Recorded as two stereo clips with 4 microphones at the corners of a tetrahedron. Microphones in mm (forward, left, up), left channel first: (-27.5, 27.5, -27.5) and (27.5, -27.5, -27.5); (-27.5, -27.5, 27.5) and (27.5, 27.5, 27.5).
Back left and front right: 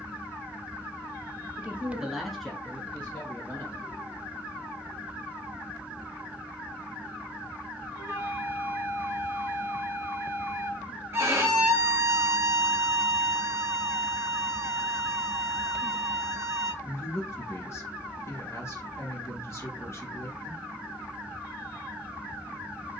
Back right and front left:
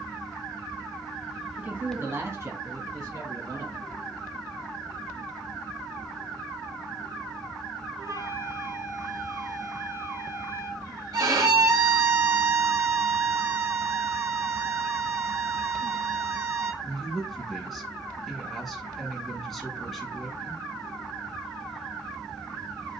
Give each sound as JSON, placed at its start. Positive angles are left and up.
{"t": 1.6, "sound": "a man speaking", "azimuth_deg": -5, "distance_m": 1.1}
{"t": 7.9, "sound": "a flute", "azimuth_deg": 10, "distance_m": 1.8}
{"t": 11.1, "sound": "a violin", "azimuth_deg": 10, "distance_m": 1.7}
{"t": 16.8, "sound": "a woman speaking", "azimuth_deg": 135, "distance_m": 1.9}